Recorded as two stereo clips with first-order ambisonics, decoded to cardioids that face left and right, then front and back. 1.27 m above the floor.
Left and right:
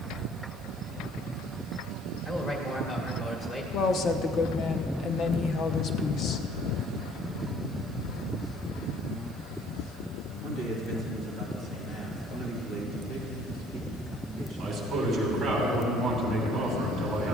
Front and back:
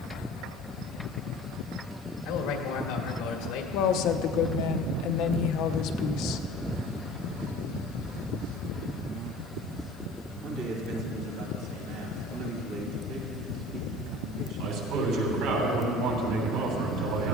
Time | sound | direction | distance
2.2 | a man speaking | 25° left | 2.0 m
3.7 | a woman speaking | 35° left | 0.7 m
10.4 | a man speaking | 155° left | 2.5 m
14.6 | a man speaking | 175° right | 3 m